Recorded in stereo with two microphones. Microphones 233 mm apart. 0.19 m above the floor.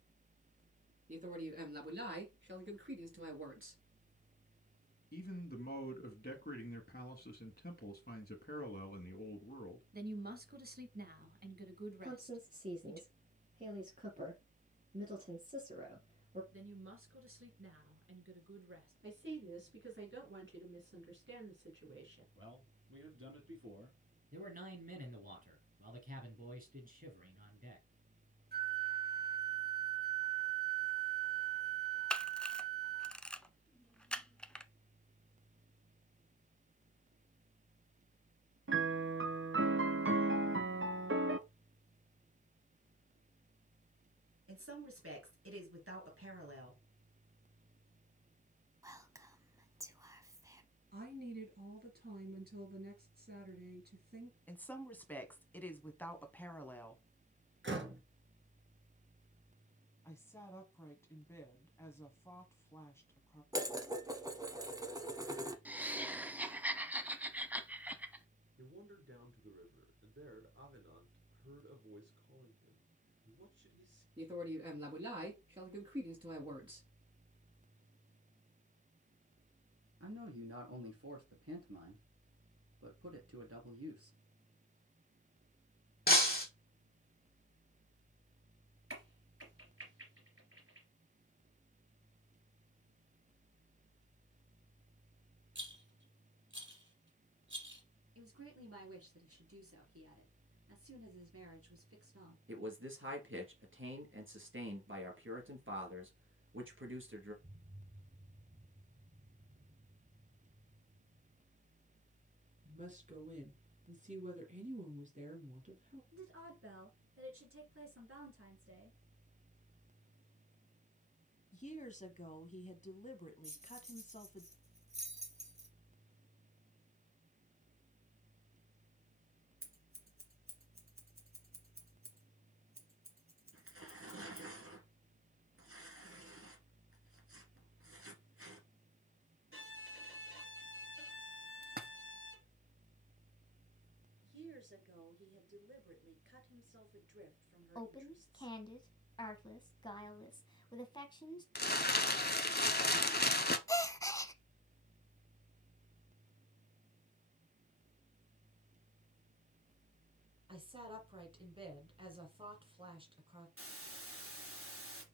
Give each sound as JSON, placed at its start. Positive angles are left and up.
{"t": 1.1, "sound": "a man speaking", "side_deg": -30, "distance_m": 2.5}
{"t": 5.1, "sound": "a man speaking", "side_deg": 40, "distance_m": 1.4}
{"t": 9.9, "sound": "a woman speaking", "side_deg": -40, "distance_m": 1.4}
{"t": 12.0, "sound": "a woman speaking", "side_deg": -30, "distance_m": 1.7}
{"t": 16.5, "sound": "a woman speaking", "side_deg": -60, "distance_m": 3.0}
{"t": 19.0, "sound": "a woman speaking", "side_deg": -50, "distance_m": 2.0}
{"t": 22.4, "sound": "a man speaking", "side_deg": -60, "distance_m": 3.5}
{"t": 24.3, "sound": "a man speaking", "side_deg": -35, "distance_m": 3.0}
{"t": 28.5, "sound": "a flute", "side_deg": -40, "distance_m": 1.9}
{"t": 32.1, "sound": "a camera shutter", "side_deg": 5, "distance_m": 0.6}
{"t": 38.7, "sound": "a piano", "side_deg": -55, "distance_m": 0.6}
{"t": 44.5, "sound": "a woman speaking", "side_deg": -65, "distance_m": 3.5}
{"t": 48.8, "sound": "whispering", "side_deg": -15, "distance_m": 1.1}
{"t": 50.9, "sound": "a woman speaking", "side_deg": -40, "distance_m": 3.5}
{"t": 54.5, "sound": "a woman speaking", "side_deg": 5, "distance_m": 1.3}
{"t": 57.6, "sound": "a door slam", "side_deg": -55, "distance_m": 2.0}
{"t": 60.0, "sound": "a woman speaking", "side_deg": 10, "distance_m": 1.4}
{"t": 63.5, "sound": "dishes clattering", "side_deg": -15, "distance_m": 0.9}
{"t": 65.7, "sound": "laughter", "side_deg": -5, "distance_m": 1.1}
{"t": 68.6, "sound": "a man speaking", "side_deg": -50, "distance_m": 3.0}
{"t": 74.2, "sound": "a man speaking", "side_deg": -20, "distance_m": 1.9}
{"t": 80.0, "sound": "a man speaking", "side_deg": -70, "distance_m": 3.0}
{"t": 86.1, "sound": "breaking glass", "side_deg": 40, "distance_m": 1.7}
{"t": 88.9, "sound": "a crack", "side_deg": -65, "distance_m": 3.5}
{"t": 95.5, "sound": "a rattle", "side_deg": -50, "distance_m": 4.0}
{"t": 98.2, "sound": "a woman speaking", "side_deg": -70, "distance_m": 3.5}
{"t": 102.5, "sound": "a man speaking", "side_deg": -55, "distance_m": 2.5}
{"t": 107.4, "sound": "an explosion", "side_deg": -30, "distance_m": 0.8}
{"t": 112.7, "sound": "a woman speaking", "side_deg": -30, "distance_m": 3.0}
{"t": 116.1, "sound": "a woman speaking", "side_deg": -65, "distance_m": 3.0}
{"t": 121.5, "sound": "a woman speaking", "side_deg": 30, "distance_m": 1.2}
{"t": 123.4, "sound": "keys jangling", "side_deg": -30, "distance_m": 2.0}
{"t": 129.6, "sound": "scissors", "side_deg": -65, "distance_m": 2.5}
{"t": 133.5, "sound": "tearing paper", "side_deg": -65, "distance_m": 1.9}
{"t": 139.5, "sound": "a violin", "side_deg": -55, "distance_m": 4.0}
{"t": 141.6, "sound": "a splash", "side_deg": -40, "distance_m": 0.5}
{"t": 144.2, "sound": "a woman speaking", "side_deg": -50, "distance_m": 3.0}
{"t": 147.8, "sound": "a woman speaking", "side_deg": 20, "distance_m": 1.4}
{"t": 151.6, "sound": "crumpling", "side_deg": 40, "distance_m": 0.7}
{"t": 153.7, "sound": "a gasp", "side_deg": 15, "distance_m": 0.5}
{"t": 160.5, "sound": "a woman speaking", "side_deg": -20, "distance_m": 2.5}
{"t": 163.6, "sound": "a hiss", "side_deg": -65, "distance_m": 3.5}